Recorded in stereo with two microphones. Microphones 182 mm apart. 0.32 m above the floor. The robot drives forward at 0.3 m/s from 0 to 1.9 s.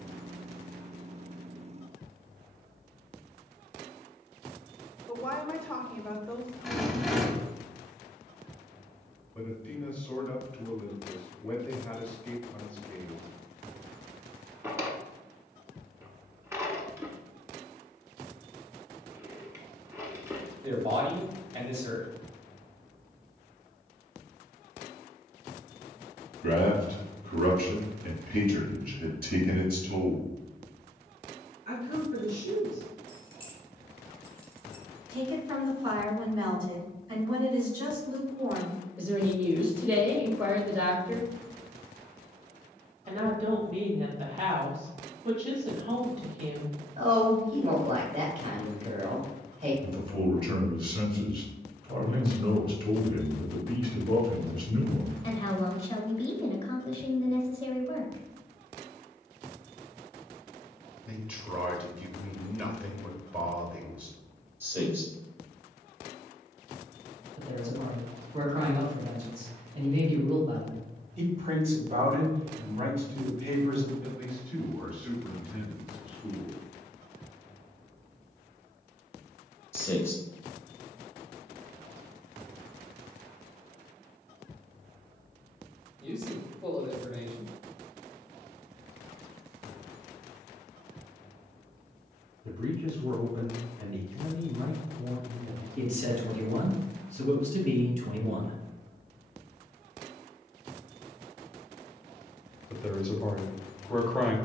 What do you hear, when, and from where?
5.1 s a woman speaking: 10° left (ahead or behind), 0.9 m
6.6 s a rattle: centre (ahead or behind), 1.0 m
9.3 s a man speaking: 10° left (ahead or behind), 1.3 m
14.6 s a drawer: 15° right (ahead or behind), 0.7 m
20.6 s a man speaking: 35° right (ahead or behind), 1.8 m
26.4 s a man speaking: 60° right (ahead or behind), 2.0 m
31.6 s a woman speaking: 55° right (ahead or behind), 2.0 m
33.1 s keys jangling: 30° left (ahead or behind), 1.0 m
35.1 s a woman speaking: 30° right (ahead or behind), 1.6 m
39.0 s a woman speaking: 10° right (ahead or behind), 1.3 m
43.1 s a woman speaking: 40° right (ahead or behind), 1.2 m
47.0 s a woman speaking: 45° right (ahead or behind), 1.7 m
49.8 s a man speaking: 30° right (ahead or behind), 1.7 m
55.2 s a woman speaking: 30° left (ahead or behind), 1.0 m
61.1 s a man speaking: 10° right (ahead or behind), 1.0 m
64.6 s a man speaking: 15° right (ahead or behind), 0.9 m
67.4 s a man speaking: 40° right (ahead or behind), 1.6 m
71.2 s a man speaking: 45° right (ahead or behind), 2.0 m
74.0 s a man speaking: 10° right (ahead or behind), 1.1 m
79.7 s a man speaking: 15° left (ahead or behind), 1.0 m
86.0 s a man speaking: 5° right (ahead or behind), 1.4 m
92.4 s a man speaking: 45° right (ahead or behind), 2.0 m
95.8 s a man speaking: 50° right (ahead or behind), 1.6 m
102.7 s a man speaking: 5° left (ahead or behind), 1.1 m